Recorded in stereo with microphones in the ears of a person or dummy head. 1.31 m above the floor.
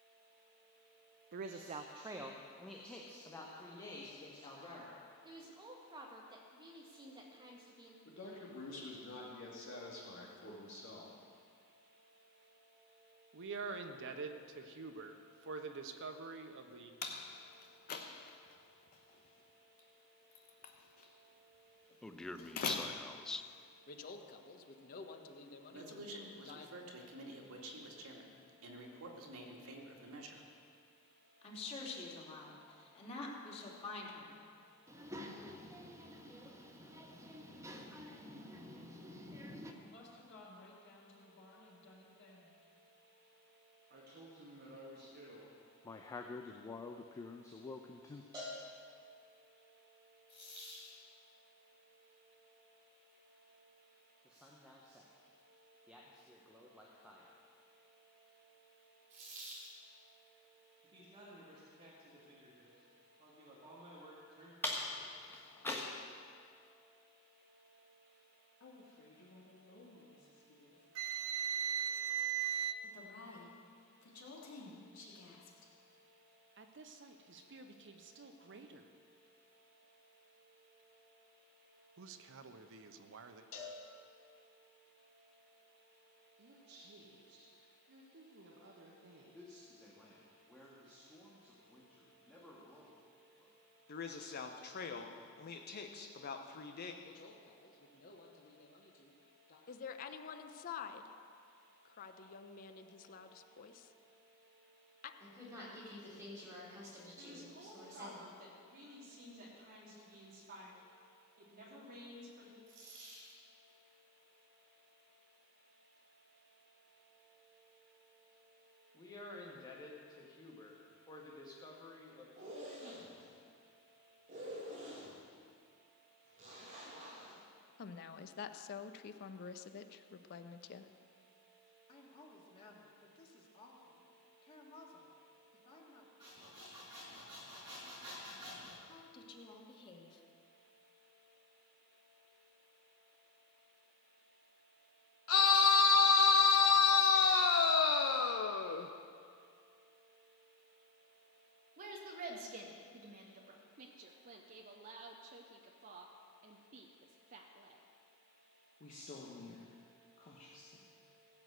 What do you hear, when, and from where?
1.3 s a man speaking: 60° right (ahead or behind), 0.6 m; by 5.0 s 30° left (ahead or behind), 2.0 m
5.2 s a woman speaking: 25° right (ahead or behind), 1.9 m
8.1 s a man speaking: 70° left (ahead or behind), 3 m
13.3 s a man speaking: 70° right (ahead or behind), 1.0 m
17.0 s a door slam: 50° left (ahead or behind), 0.9 m
22.0 s a man speaking: 5° left (ahead or behind), 0.7 m
23.9 s a man speaking: 50° left (ahead or behind), 1.5 m
25.7 s a man speaking: 80° right, 2 m
31.4 s a woman speaking: 35° left (ahead or behind), 3 m
34.9 s a child speaking: 15° right (ahead or behind), 1.5 m
39.8 s a woman speaking: 70° left (ahead or behind), 4.5 m
43.9 s a man speaking: 55° right (ahead or behind), 2.5 m
45.8 s a man speaking: 15° left (ahead or behind), 0.6 m
48.3 s a cowbell: 25° right (ahead or behind), 4 m
50.3 s a dropped coin: 30° left (ahead or behind), 2 m
54.2 s a man speaking: 5° right (ahead or behind), 1.1 m
59.1 s a dropped coin: 35° right (ahead or behind), 1.2 m
60.8 s a man speaking: 30° right (ahead or behind), 2 m
64.6 s a door slam: 15° left (ahead or behind), 1.4 m
68.6 s a woman speaking: 80° left, 2.5 m
71.0 s a flute: 75° right (ahead or behind), 0.6 m
72.8 s a woman speaking: 80° left, 3.5 m
76.6 s a woman speaking: 55° right (ahead or behind), 0.7 m
82.0 s a man speaking: 75° right (ahead or behind), 0.9 m
83.5 s a cowbell: 45° left (ahead or behind), 4 m
86.4 s a woman speaking: 65° right (ahead or behind), 1.7 m
89.3 s a man speaking: centre (ahead or behind), 1.8 m
93.9 s a man speaking: 55° left (ahead or behind), 1.1 m
97.0 s a man speaking: 45° left (ahead or behind), 1.3 m
99.7 s a woman speaking: 45° left (ahead or behind), 1.0 m
105.2 s a woman speaking: 15° right (ahead or behind), 3.5 m
107.2 s a woman speaking: 50° right (ahead or behind), 3 m
112.7 s a dropped coin: 65° right (ahead or behind), 5.5 m
118.9 s a man speaking: 20° left (ahead or behind), 2 m
122.4 s a zipper: 40° right (ahead or behind), 2.5 m
127.8 s a woman speaking: 60° left (ahead or behind), 0.8 m
131.9 s a woman speaking: 35° left (ahead or behind), 2 m
136.2 s sawing: 25° right (ahead or behind), 6 m
138.9 s a woman speaking: 30° left (ahead or behind), 1.9 m
145.3 s a scream: 70° left (ahead or behind), 0.8 m
151.8 s a woman speaking: 45° right (ahead or behind), 1.6 m
153.8 s a woman speaking: 40° right (ahead or behind), 0.7 m
158.8 s a woman speaking: 40° left (ahead or behind), 1.3 m